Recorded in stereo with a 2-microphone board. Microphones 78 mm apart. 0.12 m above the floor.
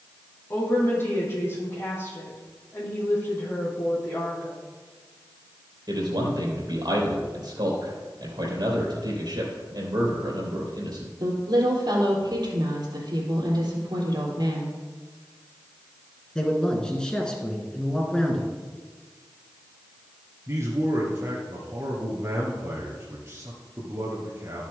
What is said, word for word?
Over Medea Jason cast it, and he lifted her aboard the Argo. It is one thing to be idle and skulk, and quite another to take a ship and murder a number of innocent... The little fellow patronized the feeble and disappointed old man. They would lunch in Shaftesbury and walk round him. These were, in fact, the horrible vampires which sucked the blood of the cattle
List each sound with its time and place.
0.5 s a woman speaking: 30° left (ahead or behind), 4 m
5.9 s a man speaking: 60° right (ahead or behind), 3.5 m
11.2 s a woman speaking: 65° right (ahead or behind), 3.5 m
16.4 s a man speaking: 10° left (ahead or behind), 1.6 m
20.5 s a man speaking: 30° right (ahead or behind), 2 m